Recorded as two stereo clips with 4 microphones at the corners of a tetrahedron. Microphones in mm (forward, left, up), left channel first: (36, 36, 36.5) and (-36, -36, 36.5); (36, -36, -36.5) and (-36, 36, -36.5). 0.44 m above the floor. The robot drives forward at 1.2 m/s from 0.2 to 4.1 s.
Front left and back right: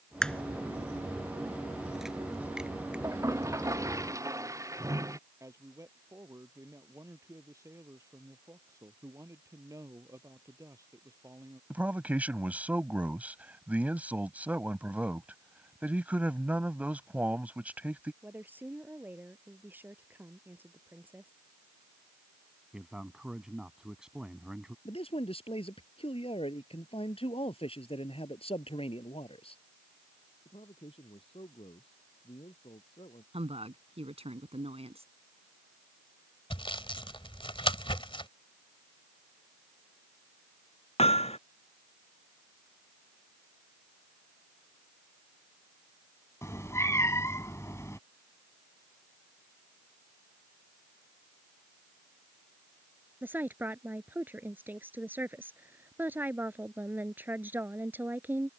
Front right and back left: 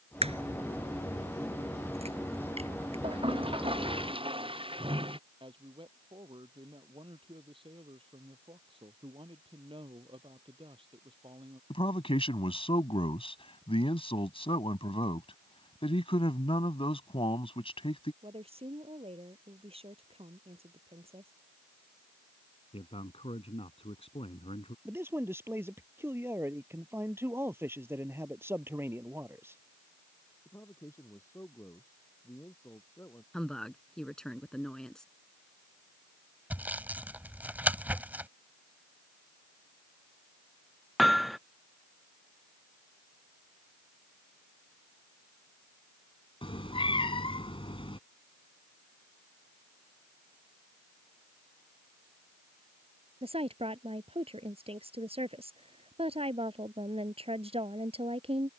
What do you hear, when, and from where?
0.2 s a crack: 125° left; by 3.0 s 145° left
3.0 s a toilet flushing: 165° left
5.4 s a man speaking: 165° left
11.7 s a man speaking: 60° right
18.2 s a woman speaking: 155° left
22.7 s a man speaking: 55° right
24.9 s a man speaking: 70° left
30.4 s a man speaking: 20° left
33.3 s a woman speaking: 130° right
36.5 s sawing: 65° left
41.0 s hammering: 45° left
46.4 s a cat meowing: 15° right
53.2 s a woman speaking: 155° left